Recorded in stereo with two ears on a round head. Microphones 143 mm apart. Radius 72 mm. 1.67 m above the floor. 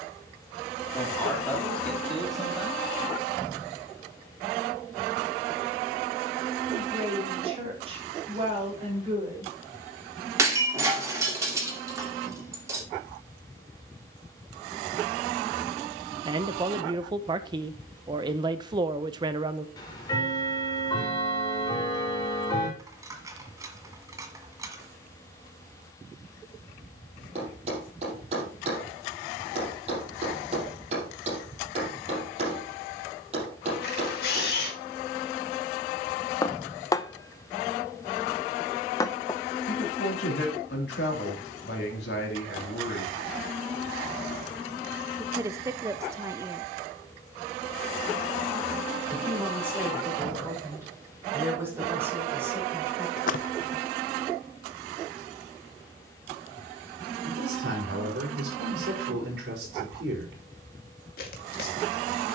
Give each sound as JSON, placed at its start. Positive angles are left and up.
{"t": 0.9, "sound": "a man speaking", "side_deg": 15, "distance_m": 4.0}
{"t": 6.7, "sound": "a woman speaking", "side_deg": -40, "distance_m": 5.0}
{"t": 10.4, "sound": "breaking glass", "side_deg": -20, "distance_m": 2.5}
{"t": 16.2, "sound": "a man speaking", "side_deg": -25, "distance_m": 0.9}
{"t": 19.8, "sound": "ticking", "side_deg": 25, "distance_m": 3.0}
{"t": 22.8, "sound": "a dropped coin", "side_deg": -20, "distance_m": 1.6}
{"t": 27.4, "sound": "a thud", "side_deg": -40, "distance_m": 6.0}
{"t": 33.8, "sound": "a camera shutter", "side_deg": 65, "distance_m": 3.5}
{"t": 36.4, "sound": "dishes clattering", "side_deg": 20, "distance_m": 0.7}
{"t": 39.7, "sound": "a man speaking", "side_deg": 80, "distance_m": 3.0}
{"t": 45.2, "sound": "a woman speaking", "side_deg": -20, "distance_m": 0.5}
{"t": 49.1, "sound": "a woman speaking", "side_deg": -15, "distance_m": 5.0}
{"t": 53.2, "sound": "a splash", "side_deg": 55, "distance_m": 0.8}
{"t": 57.2, "sound": "a man speaking", "side_deg": -70, "distance_m": 5.0}
{"t": 61.2, "sound": "tearing paper", "side_deg": 65, "distance_m": 2.0}